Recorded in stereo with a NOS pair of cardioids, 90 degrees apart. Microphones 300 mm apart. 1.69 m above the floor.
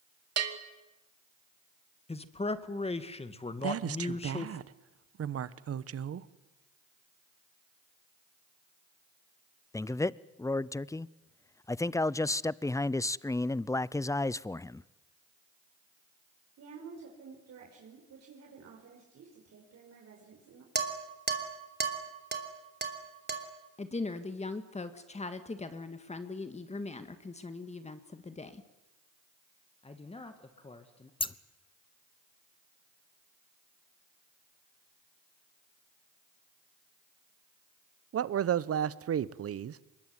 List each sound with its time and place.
0.4 s a bell: 55° right, 2.5 m
2.1 s a man speaking: 20° left, 2 m
3.6 s a woman speaking: 50° right, 1.2 m
9.7 s a man speaking: 10° left, 0.6 m
16.6 s a woman speaking: 55° right, 5.5 m
20.8 s dishes clattering: 35° right, 3 m
23.8 s a woman speaking: 20° left, 1.8 m
29.8 s a man speaking: 20° left, 2 m
31.2 s scissors: 15° left, 1.1 m
38.1 s a man speaking: 50° right, 1.0 m